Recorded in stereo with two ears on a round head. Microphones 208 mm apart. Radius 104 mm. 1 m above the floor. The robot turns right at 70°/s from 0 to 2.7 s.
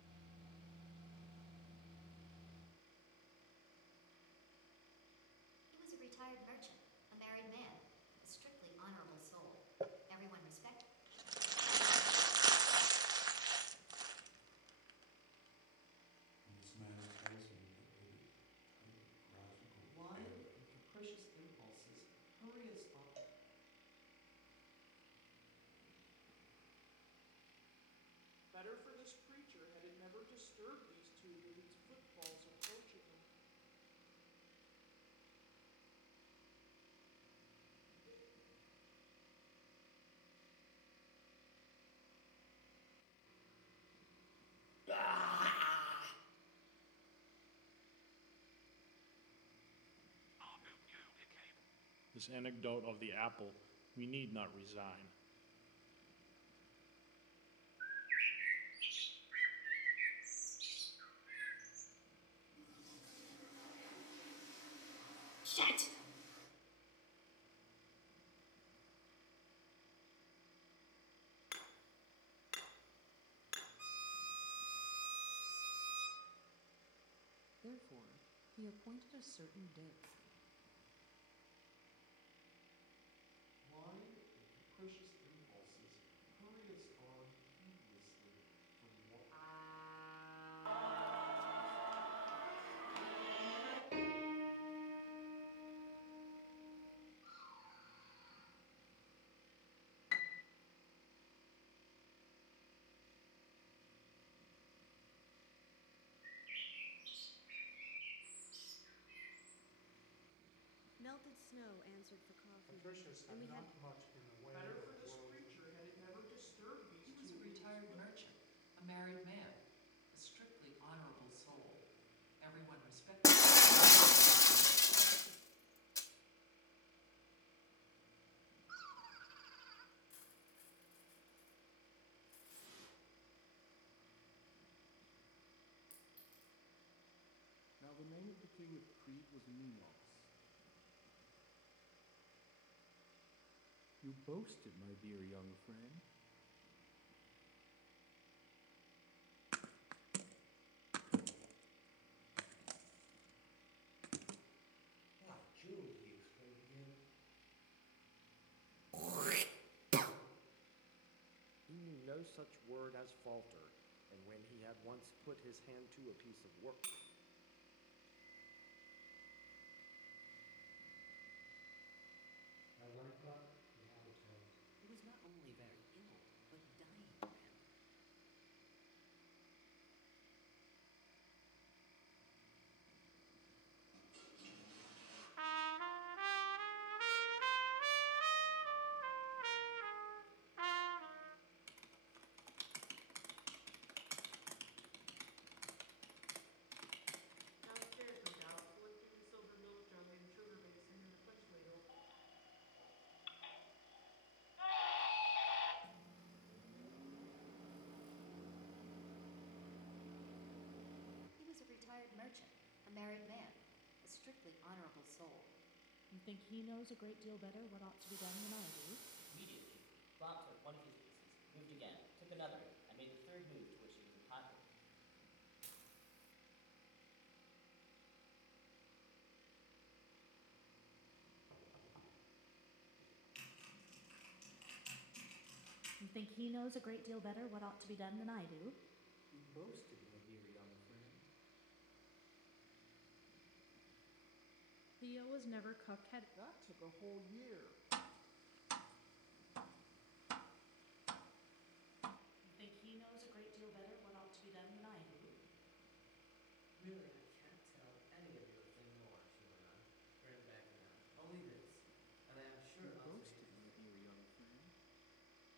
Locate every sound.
5.7 s a woman speaking: 75° right (ahead or behind), 4 m
9.8 s crumpling: 15° right (ahead or behind), 0.7 m
16.4 s a man speaking: 20° left (ahead or behind), 5.5 m
19.9 s a man speaking: 20° right (ahead or behind), 6 m
23.2 s a cowbell: 30° right (ahead or behind), 1.7 m
28.5 s a woman speaking: 25° right (ahead or behind), 3 m
32.2 s a camera shutter: 85° right, 1.8 m
38.1 s a cowbell: 55° left (ahead or behind), 2 m
44.9 s a scream: 30° left (ahead or behind), 2.5 m
50.4 s whispering: 5° right (ahead or behind), 0.6 m
52.1 s a man speaking: 30° right (ahead or behind), 0.7 m
57.8 s a bird: 50° right (ahead or behind), 2.5 m
62.6 s a toilet flushing: 15° left (ahead or behind), 9.5 m
65.5 s a shout: 25° left (ahead or behind), 2 m
71.5 s hammering: 45° left (ahead or behind), 3 m
73.8 s a violin: 5° right (ahead or behind), 3 m
77.6 s a woman speaking: 20° right (ahead or behind), 1.2 m
80.0 s a drawer: 35° right (ahead or behind), 3 m
83.6 s a man speaking: 20° right (ahead or behind), 7 m
89.3 s a trumpet: 75° right (ahead or behind), 3.5 m
90.7 s singing: 55° right (ahead or behind), 2.5 m
93.9 s a piano: 30° right (ahead or behind), 4.5 m
97.2 s laughter: 15° left (ahead or behind), 8 m
100.1 s a piano: 55° left (ahead or behind), 0.6 m
106.2 s a bird: 35° right (ahead or behind), 5.5 m
111.0 s a woman speaking: 45° left (ahead or behind), 0.9 m
112.7 s a man speaking: 15° left (ahead or behind), 4 m
114.5 s a woman speaking: 5° left (ahead or behind), 9 m
117.1 s a woman speaking: 85° right, 5.5 m
123.2 s breaking glass: 15° left (ahead or behind), 1.0 m
128.7 s laughter: 65° right (ahead or behind), 1.6 m
130.1 s cutlery clinking: 55° left (ahead or behind), 3 m
132.4 s dripping: 20° right (ahead or behind), 7.5 m
135.9 s a clink: 5° right (ahead or behind), 8 m
137.8 s a man speaking: 45° left (ahead or behind), 1.1 m
144.0 s a man speaking: 10° right (ahead or behind), 0.9 m
149.5 s a thud: 70° right (ahead or behind), 0.7 m
155.2 s a man speaking: 35° left (ahead or behind), 6 m
158.9 s throat clearing: 40° right (ahead or behind), 0.9 m
161.7 s a man speaking: 40° right (ahead or behind), 0.9 m
166.8 s a bicycle bell: 80° right, 5.5 m
168.1 s a flute: 30° right (ahead or behind), 4.5 m
172.8 s a man speaking: 30° left (ahead or behind), 8.5 m
174.8 s a man speaking: 35° right (ahead or behind), 2 m
177.2 s a thud: 25° left (ahead or behind), 0.6 m
183.9 s a toilet flushing: 65° right (ahead or behind), 4.5 m
185.4 s a trumpet: 60° right (ahead or behind), 0.8 m
191.7 s writing: 10° right (ahead or behind), 1.2 m
197.7 s a woman speaking: 55° right (ahead or behind), 5 m
201.9 s a baby crying: 55° left (ahead or behind), 2 m
205.8 s a microwave: 20° right (ahead or behind), 1.1 m
211.4 s a woman speaking: 10° right (ahead or behind), 2.5 m
216.1 s a woman speaking: 20° left (ahead or behind), 1.0 m
218.0 s frying: 20° right (ahead or behind), 3 m
219.3 s a man speaking: 25° right (ahead or behind), 5 m
225.6 s dishes clattering: 30° right (ahead or behind), 2.5 m
231.5 s knocking: 80° right, 3.5 m
233.3 s typing on a keyboard: 5° left (ahead or behind), 7.5 m
236.0 s a woman speaking: 10° right (ahead or behind), 1.2 m
239.3 s a man speaking: 10° right (ahead or behind), 3.5 m
245.0 s a woman speaking: 45° left (ahead or behind), 0.6 m
246.3 s a woman speaking: 15° right (ahead or behind), 1.0 m
247.9 s tapping: 65° right (ahead or behind), 0.7 m
252.4 s a woman speaking: centre (ahead or behind), 6.5 m
256.8 s a man speaking: 30° right (ahead or behind), 5 m
262.8 s a man speaking: 60° left (ahead or behind), 1.6 m